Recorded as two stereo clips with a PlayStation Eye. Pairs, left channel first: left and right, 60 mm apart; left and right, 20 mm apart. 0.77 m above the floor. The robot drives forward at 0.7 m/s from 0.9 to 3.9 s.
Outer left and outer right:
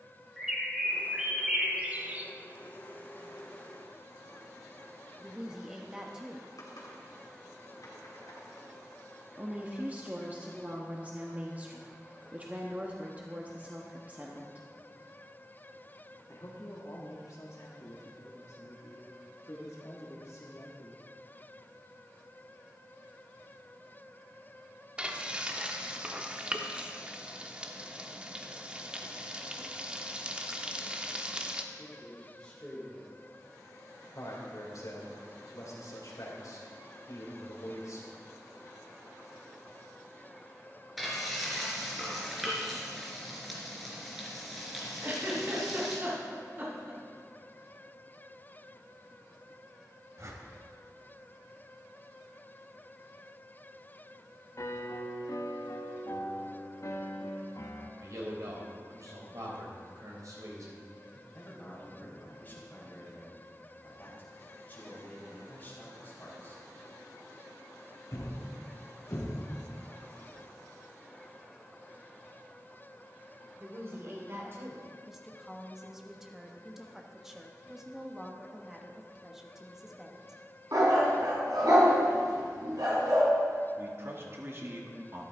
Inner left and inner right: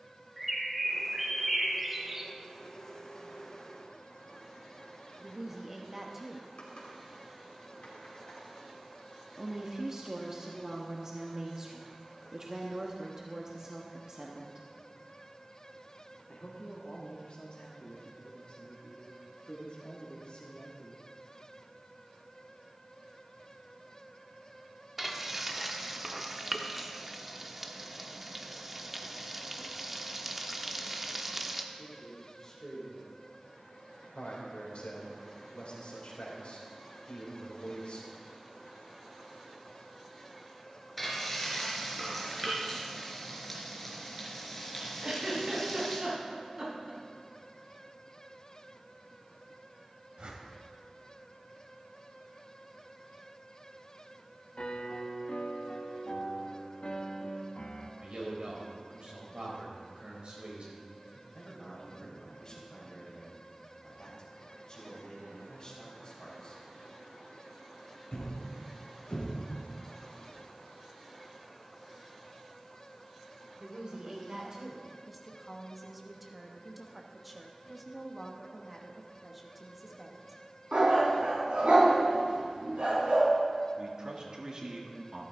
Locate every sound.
0.4 s a bird: 15° right (ahead or behind), 1.7 m; by 2.3 s 30° right (ahead or behind), 0.7 m
5.2 s a woman speaking: 15° right (ahead or behind), 1.3 m
6.6 s typing on a keyboard: 70° left (ahead or behind), 2.5 m
9.4 s a woman speaking: 25° right (ahead or behind), 1.1 m
16.3 s a man speaking: 55° left (ahead or behind), 1.5 m
25.0 s frying: 15° right (ahead or behind), 0.9 m
31.7 s a man speaking: 15° left (ahead or behind), 3 m
34.1 s a man speaking: 65° left (ahead or behind), 3.5 m
41.0 s frying: centre (ahead or behind), 3 m
45.0 s a giggle: 40° right (ahead or behind), 3.5 m
50.2 s a whoosh: 55° right (ahead or behind), 1.8 m
54.6 s a piano: 50° left (ahead or behind), 1.0 m
58.0 s a man speaking: 65° right (ahead or behind), 3.5 m
61.3 s a man speaking: 30° left (ahead or behind), 4 m
68.1 s a thud: 60° left (ahead or behind), 3 m
73.6 s a woman speaking: 40° right (ahead or behind), 3 m
75.1 s a woman speaking: 5° right (ahead or behind), 1.1 m
80.7 s a dog barking: 75° right (ahead or behind), 3.5 m
83.8 s a man speaking: 40° right (ahead or behind), 1.8 m